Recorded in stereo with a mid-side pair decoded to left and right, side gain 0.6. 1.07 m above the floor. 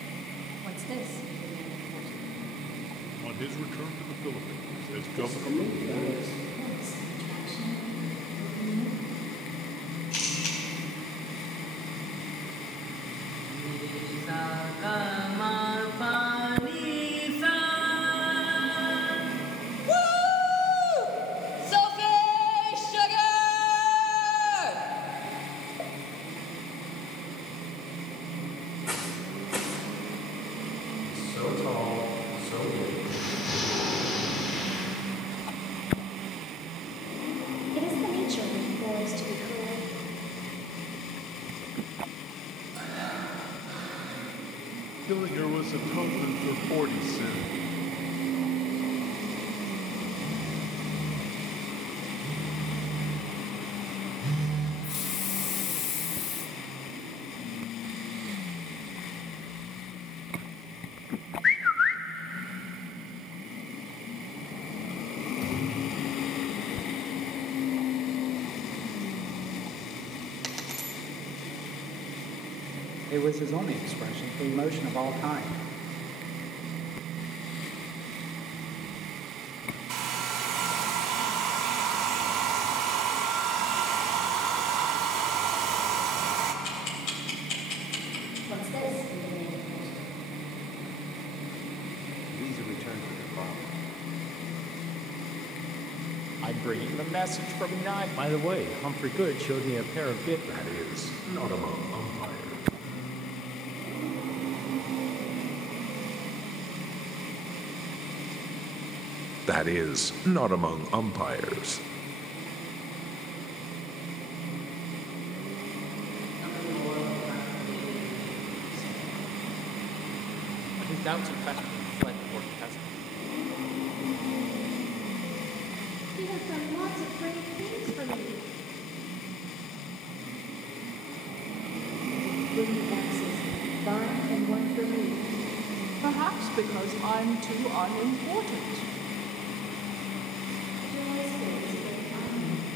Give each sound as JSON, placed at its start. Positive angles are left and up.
{"t": 0.6, "sound": "a woman speaking", "azimuth_deg": -50, "distance_m": 2.0}
{"t": 3.2, "sound": "a man speaking", "azimuth_deg": -15, "distance_m": 0.8}
{"t": 5.1, "sound": "a man speaking", "azimuth_deg": 30, "distance_m": 2.5}
{"t": 6.5, "sound": "a woman speaking", "azimuth_deg": 45, "distance_m": 5.5}
{"t": 10.1, "sound": "a camera shutter", "azimuth_deg": 70, "distance_m": 4.5}
{"t": 13.5, "sound": "singing", "azimuth_deg": -15, "distance_m": 2.5}
{"t": 19.9, "sound": "a shout", "azimuth_deg": 65, "distance_m": 1.3}
{"t": 25.8, "sound": "a pop", "azimuth_deg": 45, "distance_m": 1.4}
{"t": 28.9, "sound": "footsteps", "azimuth_deg": 25, "distance_m": 4.0}
{"t": 31.0, "sound": "a man speaking", "azimuth_deg": 70, "distance_m": 5.0}
{"t": 33.0, "sound": "an explosion", "azimuth_deg": 40, "distance_m": 2.5}
{"t": 37.7, "sound": "a woman speaking", "azimuth_deg": 10, "distance_m": 2.5}
{"t": 42.7, "sound": "breathing", "azimuth_deg": -40, "distance_m": 1.7}
{"t": 45.1, "sound": "a man speaking", "azimuth_deg": 65, "distance_m": 1.0}
{"t": 50.2, "sound": "a phone buzzing", "azimuth_deg": 15, "distance_m": 2.5}
{"t": 54.8, "sound": "a hiss", "azimuth_deg": 60, "distance_m": 1.1}
{"t": 61.4, "sound": "a bird", "azimuth_deg": 35, "distance_m": 0.6}
{"t": 65.4, "sound": "a thud", "azimuth_deg": 45, "distance_m": 3.0}
{"t": 70.4, "sound": "a dropped coin", "azimuth_deg": -10, "distance_m": 2.0}
{"t": 73.1, "sound": "a man speaking", "azimuth_deg": -45, "distance_m": 1.3}
{"t": 79.9, "sound": "a hair dryer", "azimuth_deg": -65, "distance_m": 1.4}
{"t": 86.6, "sound": "ticking", "azimuth_deg": 65, "distance_m": 3.0}
{"t": 88.5, "sound": "a woman speaking", "azimuth_deg": 55, "distance_m": 4.5}
{"t": 92.3, "sound": "a man speaking", "azimuth_deg": 35, "distance_m": 1.5}
{"t": 96.4, "sound": "a man speaking", "azimuth_deg": -5, "distance_m": 1.1}
{"t": 98.2, "sound": "a man speaking", "azimuth_deg": -10, "distance_m": 0.5}
{"t": 100.5, "sound": "a man speaking", "azimuth_deg": -20, "distance_m": 2.5}
{"t": 102.8, "sound": "a guitar", "azimuth_deg": 50, "distance_m": 5.5}
{"t": 109.5, "sound": "a man speaking", "azimuth_deg": -15, "distance_m": 0.5}
{"t": 116.4, "sound": "a man speaking", "azimuth_deg": 55, "distance_m": 6.5}
{"t": 120.8, "sound": "a man speaking", "azimuth_deg": -50, "distance_m": 1.2}
{"t": 126.1, "sound": "a woman speaking", "azimuth_deg": 0, "distance_m": 1.9}
{"t": 132.6, "sound": "a woman speaking", "azimuth_deg": 5, "distance_m": 3.0}
{"t": 136.0, "sound": "a woman speaking", "azimuth_deg": -65, "distance_m": 1.0}
{"t": 140.8, "sound": "a woman speaking", "azimuth_deg": 55, "distance_m": 4.5}